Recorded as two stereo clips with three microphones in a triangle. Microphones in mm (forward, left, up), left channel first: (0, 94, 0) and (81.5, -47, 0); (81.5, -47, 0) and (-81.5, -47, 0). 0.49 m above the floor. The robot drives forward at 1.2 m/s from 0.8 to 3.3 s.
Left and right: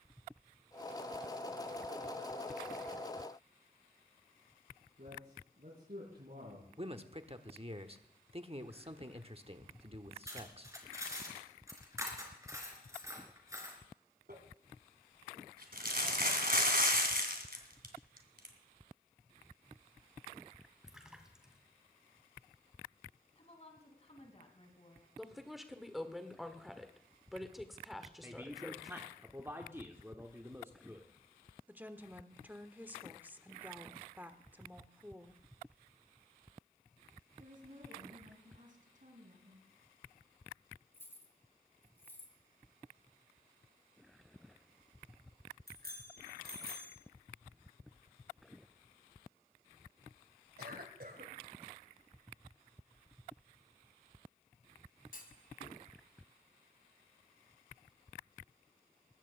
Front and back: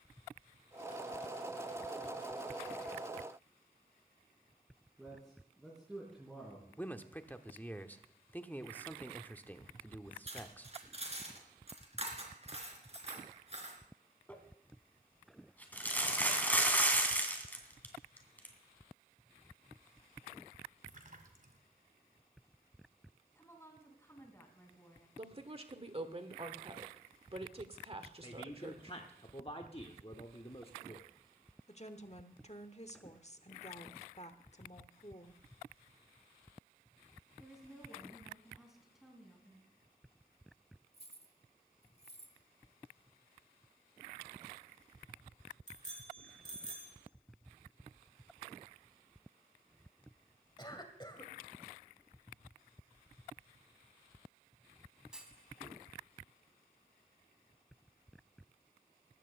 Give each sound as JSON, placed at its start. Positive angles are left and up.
{"t": 5.0, "sound": "a man speaking", "azimuth_deg": -90, "distance_m": 4.5}
{"t": 6.8, "sound": "a man speaking", "azimuth_deg": -75, "distance_m": 1.0}
{"t": 10.3, "sound": "cutlery clinking", "azimuth_deg": -130, "distance_m": 3.5}
{"t": 14.3, "sound": "crumpling", "azimuth_deg": -80, "distance_m": 2.5}
{"t": 20.9, "sound": "a splash", "azimuth_deg": -145, "distance_m": 2.0}
{"t": 23.4, "sound": "a woman speaking", "azimuth_deg": 70, "distance_m": 4.0}
{"t": 25.2, "sound": "a woman speaking", "azimuth_deg": -150, "distance_m": 1.5}
{"t": 28.2, "sound": "a man speaking", "azimuth_deg": 5, "distance_m": 1.1}
{"t": 31.7, "sound": "a woman speaking", "azimuth_deg": 15, "distance_m": 1.1}
{"t": 37.4, "sound": "a woman speaking", "azimuth_deg": -95, "distance_m": 4.5}
{"t": 40.9, "sound": "keys jangling", "azimuth_deg": 45, "distance_m": 1.6}
{"t": 45.7, "sound": "a bicycle bell", "azimuth_deg": -40, "distance_m": 5.0}
{"t": 50.6, "sound": "a cough", "azimuth_deg": -60, "distance_m": 2.0}
{"t": 55.1, "sound": "a clunk", "azimuth_deg": 95, "distance_m": 2.5}